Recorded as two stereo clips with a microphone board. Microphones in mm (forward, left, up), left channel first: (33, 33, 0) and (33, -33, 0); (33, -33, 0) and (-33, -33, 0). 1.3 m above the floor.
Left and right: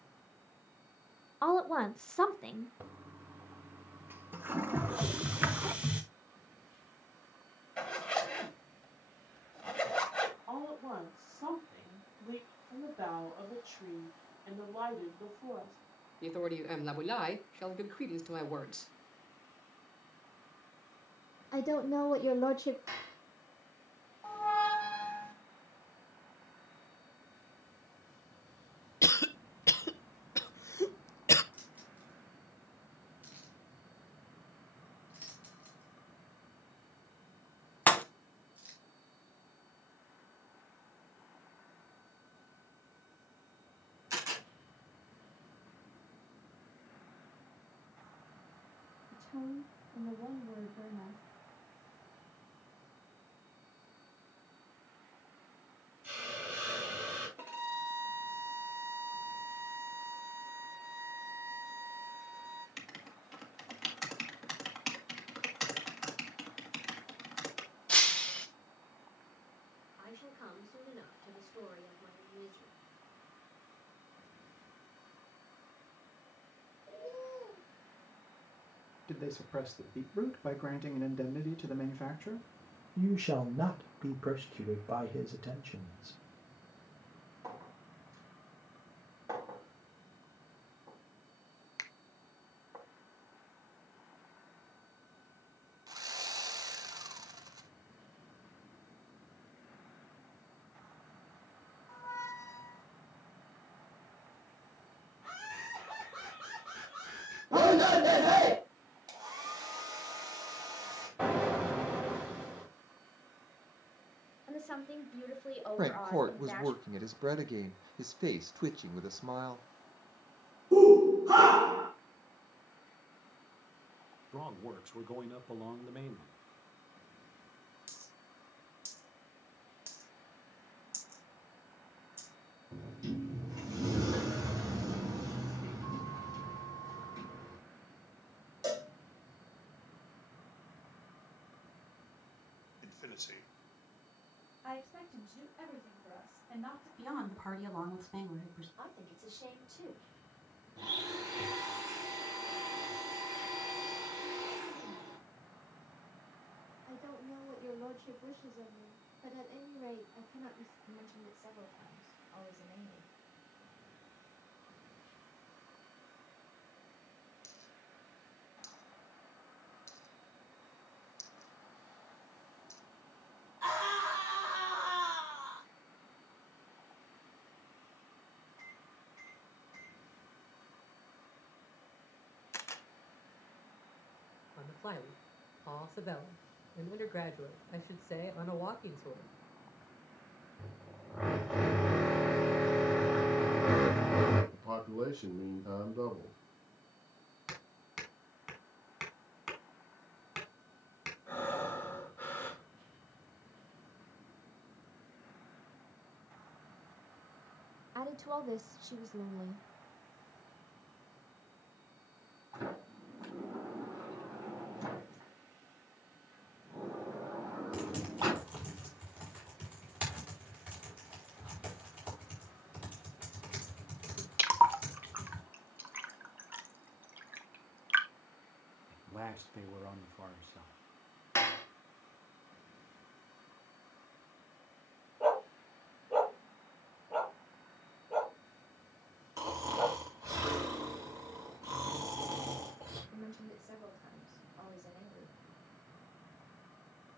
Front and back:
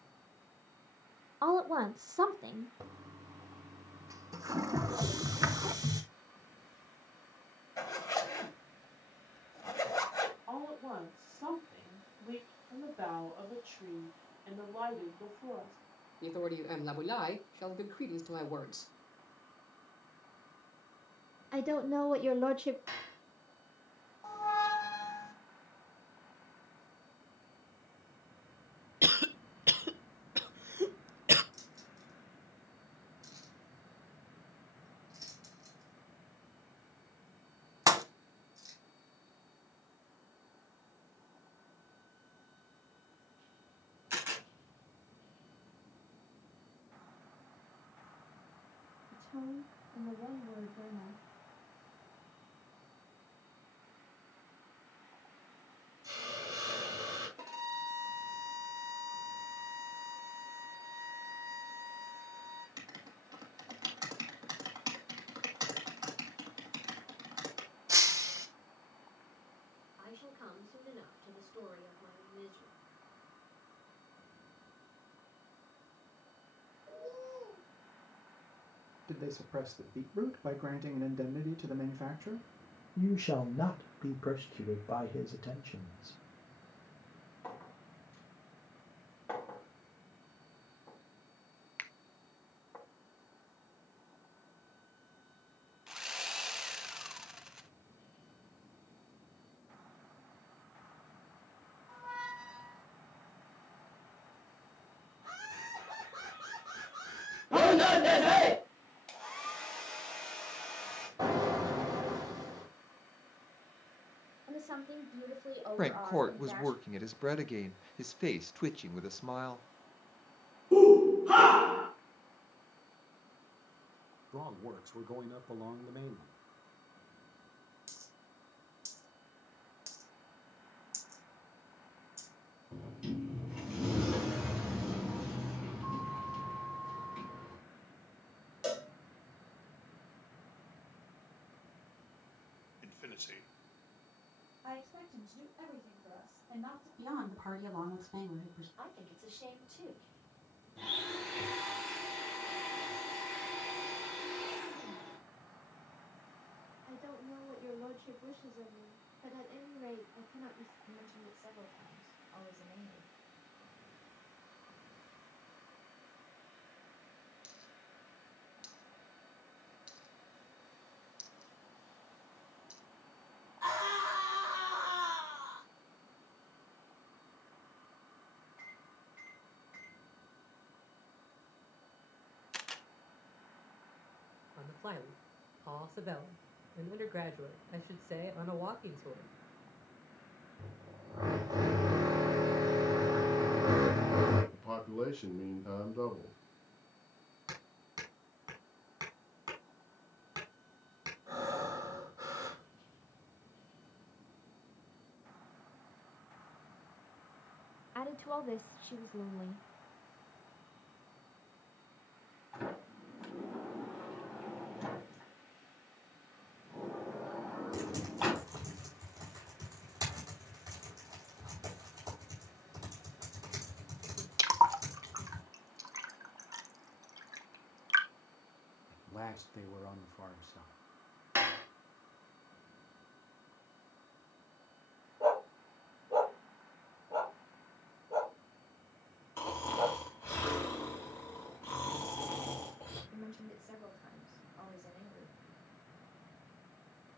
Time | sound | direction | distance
1.4 | a woman speaking | 170° left | 0.8 m
2.8 | a toilet flushing | 145° right | 0.7 m
4.8 | a hiss | 160° right | 1.1 m
7.8 | a zipper | 15° left | 2.0 m
10.5 | a woman speaking | 125° right | 4.5 m
16.2 | a man speaking | 10° left | 1.6 m
21.5 | a woman speaking | 105° left | 1.0 m
22.9 | dishes clattering | 130° right | 3.5 m
24.2 | a squeak | 25° left | 1.1 m
29.0 | a cough | 130° left | 0.5 m
31.5 | keys jangling | 155° right | 3 m
37.9 | a pop | 155° left | 0.7 m
44.1 | a camera shutter | 125° right | 5.5 m
49.1 | a woman speaking | 125° right | 6 m
56.0 | a hiss | 150° right | 6.5 m
57.4 | a violin | 145° right | 2 m
62.8 | writing | straight behind | 1.6 m
67.9 | breaking glass | 160° left | 0.8 m
70.0 | a woman speaking | 125° right | 7.5 m
76.9 | a bird | 140° right | 6 m
79.1 | a man speaking | 170° left | 1.5 m
83.0 | a man speaking | 40° right | 1.3 m
87.4 | a clink | 60° right | 4 m
91.8 | a finger snap | 60° left | 0.5 m
95.9 | sawing | 95° right | 0.7 m
101.9 | a squeak | 110° left | 0.8 m
105.2 | laughter | 170° right | 3.5 m
107.5 | a shout | 100° right | 0.9 m
109.1 | a hair dryer | 80° right | 2.0 m
111.2 | an explosion | 160° right | 5.5 m
114.5 | a woman speaking | 170° left | 1.9 m
115.8 | a woman speaking | 85° right | 0.8 m
120.7 | a shout | 105° right | 1.6 m
124.3 | a man speaking | 165° right | 0.9 m
127.9 | a dropped coin | 140° right | 1.8 m
132.7 | a sliding door | 100° right | 3.5 m
138.6 | a cowbell | 100° right | 3.5 m
142.8 | a man speaking | 55° left | 1.2 m
144.6 | a woman speaking | 165° right | 3.5 m
147.0 | a woman speaking | 170° right | 5 m
148.8 | a woman speaking | 105° right | 5.5 m
150.8 | a blender | 85° right | 4 m
156.8 | a woman speaking | 125° right | 4.5 m
160.9 | a woman speaking | 130° right | 7 m
167.4 | a dropped coin | 115° left | 1.8 m
173.6 | a scream | 135° right | 6.5 m
178.6 | a microwave | 110° right | 6 m
182.5 | a camera shutter | 80° left | 0.6 m
184.6 | a man speaking | 135° left | 1.3 m
190.6 | a drill | 175° right | 3.5 m
194.5 | a man speaking | 85° right | 3 m
197.5 | hammering | 175° right | 4.5 m
201.3 | breathing | 150° left | 1.5 m
207.9 | a woman speaking | 65° right | 0.8 m
212.5 | a sliding door | 100° right | 5.5 m
217.7 | typing on a keyboard | 160° right | 5 m
224.4 | a splash | 150° right | 0.8 m
228.9 | a man speaking | 35° right | 1.1 m
231.3 | dishes clattering | 135° left | 1.1 m
235.2 | a dog barking | 160° right | 5.5 m
239.4 | snoring | 50° right | 2.5 m
243.1 | a woman speaking | 100° right | 4.5 m